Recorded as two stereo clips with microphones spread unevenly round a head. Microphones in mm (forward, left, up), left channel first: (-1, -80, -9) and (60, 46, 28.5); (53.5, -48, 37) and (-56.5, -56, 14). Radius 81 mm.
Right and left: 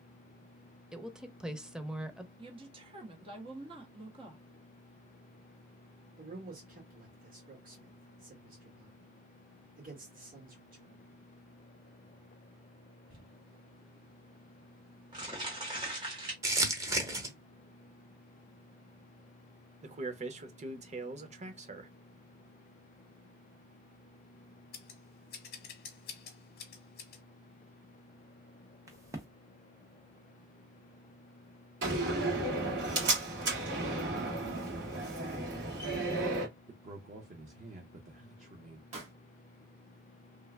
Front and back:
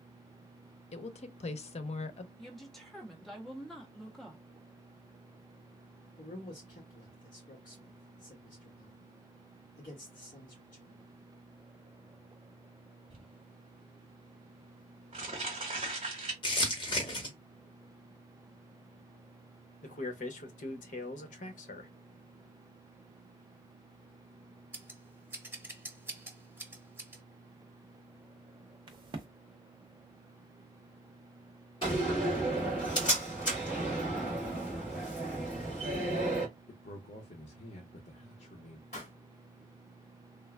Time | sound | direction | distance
0.9 | a woman speaking | 25° right | 0.5 m
2.4 | a woman speaking | 110° left | 0.8 m
6.2 | a man speaking | 35° left | 1.9 m
13.1 | crumpling | 120° left | 1.0 m
16.4 | crumpling | 20° left | 0.8 m
19.8 | a man speaking | 20° left | 0.7 m
24.7 | scissors | 100° right | 0.8 m
28.9 | a crack | 140° left | 0.5 m
31.8 | a door slam | 70° left | 1.8 m
36.7 | a man speaking | 20° left | 0.5 m
38.9 | a pop | 40° left | 1.4 m